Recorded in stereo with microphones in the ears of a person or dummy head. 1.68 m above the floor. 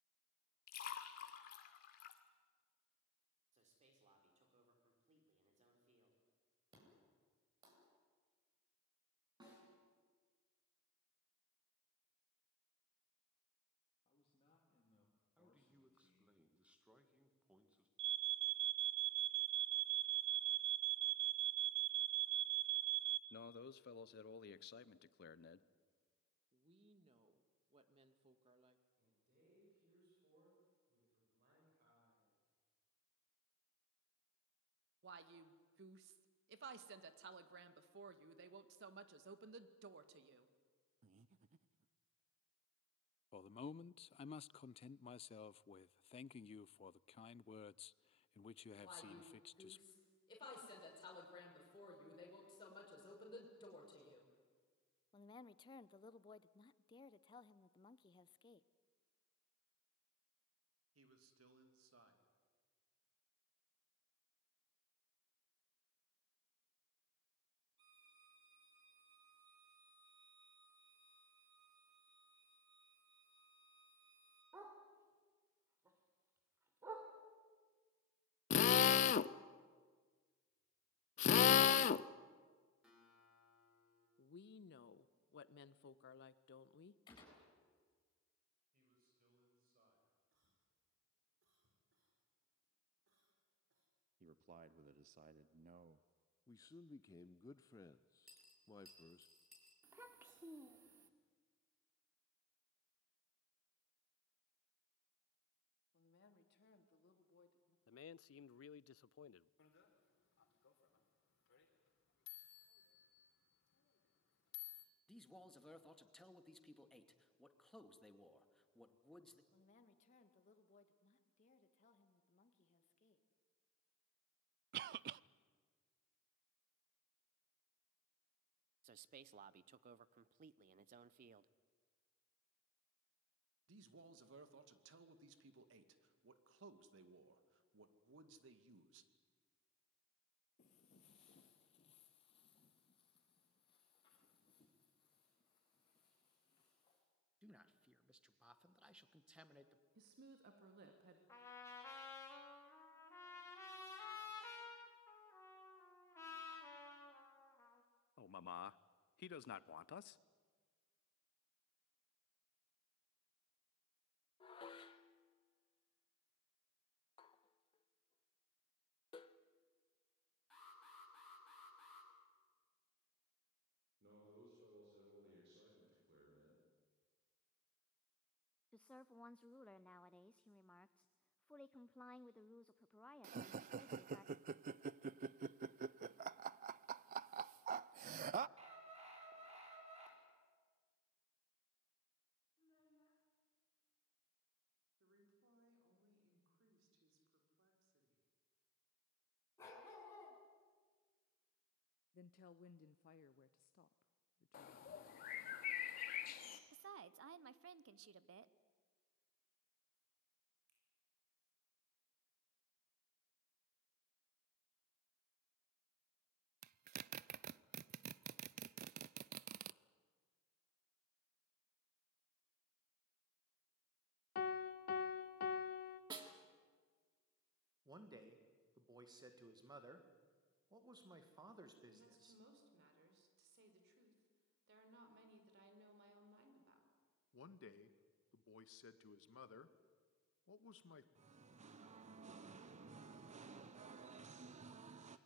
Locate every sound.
0.7 s a splash: 45° left (ahead or behind), 1.9 m
3.5 s a man speaking: 40° right (ahead or behind), 4.5 m
6.7 s an explosion: 30° right (ahead or behind), 9 m
9.4 s a snare drum: 25° right (ahead or behind), 10 m
14.1 s a man speaking: 35° left (ahead or behind), 3.5 m
15.4 s a man speaking: 5° right (ahead or behind), 2 m
18.0 s an alarm: 65° right (ahead or behind), 0.9 m
23.3 s a man speaking: 60° left (ahead or behind), 1.1 m
26.5 s a woman speaking: 35° right (ahead or behind), 2.0 m
29.0 s a man speaking: 55° right (ahead or behind), 9 m
35.0 s a woman speaking: 70° right (ahead or behind), 1.9 m
41.0 s breathing: 45° right (ahead or behind), 0.6 m
43.3 s a man speaking: 35° left (ahead or behind), 0.5 m
48.8 s a woman speaking: 25° left (ahead or behind), 5.5 m
55.1 s a woman speaking: 25° left (ahead or behind), 0.9 m
61.0 s a man speaking: 85° right, 3 m
67.8 s a violin: 30° right (ahead or behind), 2.5 m
74.5 s a dog barking: 15° right (ahead or behind), 2.5 m
78.5 s a drill: 45° left (ahead or behind), 0.7 m
82.8 s a guitar: 5° right (ahead or behind), 6.5 m
84.2 s a woman speaking: 60° left (ahead or behind), 1.1 m
87.1 s a gunshot: 25° left (ahead or behind), 8.5 m
88.7 s a man speaking: 50° right (ahead or behind), 8 m
90.3 s a cough: 80° right, 5 m
94.2 s a man speaking: 50° right (ahead or behind), 0.6 m
96.5 s a man speaking: 20° left (ahead or behind), 0.6 m
98.3 s a dropped coin: 5° right (ahead or behind), 6 m
99.8 s a child speaking: 15° right (ahead or behind), 2 m
105.9 s a woman speaking: 60° left (ahead or behind), 3 m
107.9 s a man speaking: 75° left (ahead or behind), 0.5 m
109.6 s a bicycle bell: 65° left (ahead or behind), 3.5 m
115.1 s a man speaking: centre (ahead or behind), 2 m
119.5 s a woman speaking: 45° left (ahead or behind), 2.5 m
124.7 s a cough: 60° right (ahead or behind), 0.6 m
128.8 s a man speaking: 55° right (ahead or behind), 0.7 m
133.7 s a man speaking: 80° right, 2 m
140.6 s footsteps: 35° left (ahead or behind), 2.5 m; by 147.0 s 25° left (ahead or behind), 6.5 m
147.4 s a man speaking: 5° right (ahead or behind), 1.5 m
149.9 s a woman speaking: 55° right (ahead or behind), 2 m
151.3 s a trumpet: 15° left (ahead or behind), 3 m
158.2 s a man speaking: 55° left (ahead or behind), 0.7 m
164.4 s dishes clattering: 30° left (ahead or behind), 1.0 m
170.5 s an alarm: centre (ahead or behind), 8 m
174.0 s a man speaking: 65° right (ahead or behind), 6 m
178.7 s a woman speaking: 5° left (ahead or behind), 0.5 m
183.2 s laughter: 50° right (ahead or behind), 0.6 m
188.6 s a scream: 40° right (ahead or behind), 5 m
192.6 s a child speaking: 30° left (ahead or behind), 4.5 m
195.0 s a woman speaking: 70° right (ahead or behind), 5.5 m
199.6 s a dog barking: 15° left (ahead or behind), 6 m
202.1 s a woman speaking: 45° left (ahead or behind), 0.6 m
204.5 s a bird: 50° left (ahead or behind), 1.5 m
206.7 s a woman speaking: 80° right, 0.8 m
210.7 s a finger snap: 60° right (ahead or behind), 7.5 m
216.6 s a zipper: 55° right (ahead or behind), 0.5 m
224.3 s a piano: 45° left (ahead or behind), 1.2 m
226.1 s a snare drum: 25° right (ahead or behind), 2.5 m
227.8 s a man speaking: 20° right (ahead or behind), 2 m
231.9 s a woman speaking: 70° right (ahead or behind), 4.5 m
237.3 s a man speaking: 75° left (ahead or behind), 1.5 m
241.2 s singing: 40° right (ahead or behind), 0.9 m